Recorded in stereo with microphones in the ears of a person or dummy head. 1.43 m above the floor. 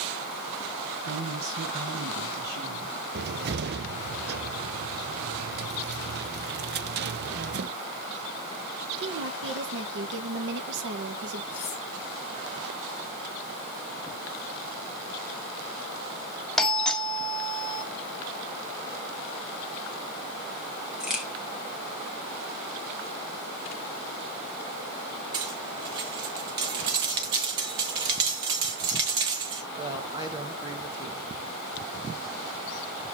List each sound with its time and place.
1.1 s a woman speaking: 85° right, 1.3 m; by 3.0 s 80° right, 3 m
3.1 s a cupboard door: 50° right (ahead or behind), 0.6 m
9.0 s a woman speaking: 65° right (ahead or behind), 1.3 m
11.5 s cutlery clinking: 10° left (ahead or behind), 1.5 m
16.6 s a doorbell: 5° left (ahead or behind), 0.9 m
21.0 s a crack: centre (ahead or behind), 1.1 m
25.3 s cutlery clinking: 25° right (ahead or behind), 0.5 m
29.8 s a woman speaking: 25° right (ahead or behind), 1.7 m